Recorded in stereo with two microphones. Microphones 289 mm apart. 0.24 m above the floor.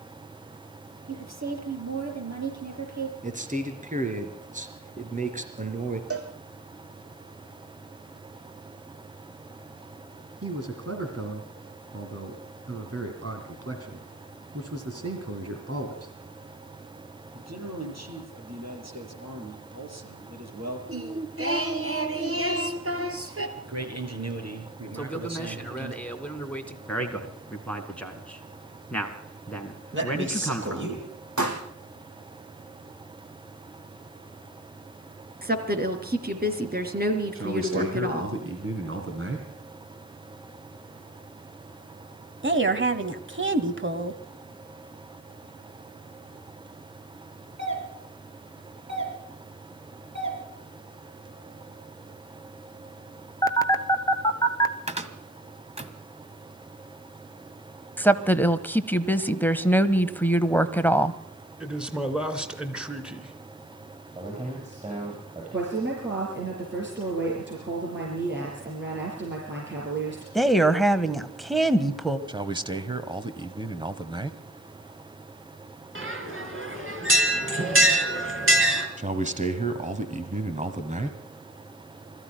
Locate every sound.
1.1 s a woman speaking: 65° right (ahead or behind), 5 m
3.2 s a man speaking: 25° right (ahead or behind), 3.5 m
6.1 s a cowbell: 55° right (ahead or behind), 3 m
10.4 s a man speaking: 55° right (ahead or behind), 2.5 m
17.3 s a man speaking: 65° right (ahead or behind), 6.5 m
20.9 s singing: 50° right (ahead or behind), 2.5 m
23.6 s a man speaking: 60° right (ahead or behind), 4.5 m
24.9 s a man speaking: 5° left (ahead or behind), 2 m
26.9 s a man speaking: 5° left (ahead or behind), 3 m
29.9 s a man speaking: 40° right (ahead or behind), 7.5 m
31.4 s a pop: 85° right, 4.5 m
35.4 s a woman speaking: 35° right (ahead or behind), 3.5 m
37.4 s a man speaking: 45° right (ahead or behind), 3 m
42.4 s a woman speaking: 40° right (ahead or behind), 1.4 m
47.6 s a doorbell: 70° right (ahead or behind), 5.5 m
53.4 s a phone buzzing: 15° left (ahead or behind), 0.9 m
54.9 s a cupboard door: 20° right (ahead or behind), 1.7 m
58.0 s a woman speaking: 5° left (ahead or behind), 0.9 m
61.6 s a man speaking: 5° right (ahead or behind), 2.5 m
64.2 s a man speaking: 25° right (ahead or behind), 8 m
65.5 s a woman speaking: 40° right (ahead or behind), 5 m
70.3 s a woman speaking: centre (ahead or behind), 1.2 m
72.3 s a man speaking: 15° right (ahead or behind), 1.0 m
76.0 s a bell: 45° right (ahead or behind), 4 m
79.0 s a man speaking: 25° right (ahead or behind), 1.5 m